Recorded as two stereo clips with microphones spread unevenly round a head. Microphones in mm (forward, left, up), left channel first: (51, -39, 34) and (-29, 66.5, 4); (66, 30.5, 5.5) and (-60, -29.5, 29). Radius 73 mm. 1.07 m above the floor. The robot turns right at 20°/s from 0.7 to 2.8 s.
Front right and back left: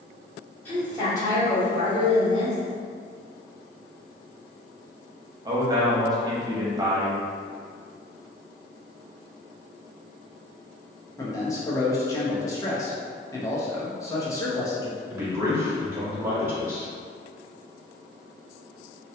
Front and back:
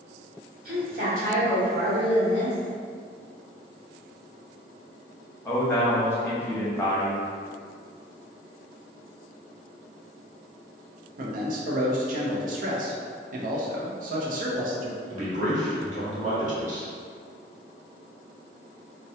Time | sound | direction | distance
0.7 | a woman speaking | 135° right | 1.2 m
5.5 | a man speaking | 90° left | 0.8 m
11.2 | a man speaking | 125° right | 0.6 m
15.1 | a man speaking | 175° right | 0.9 m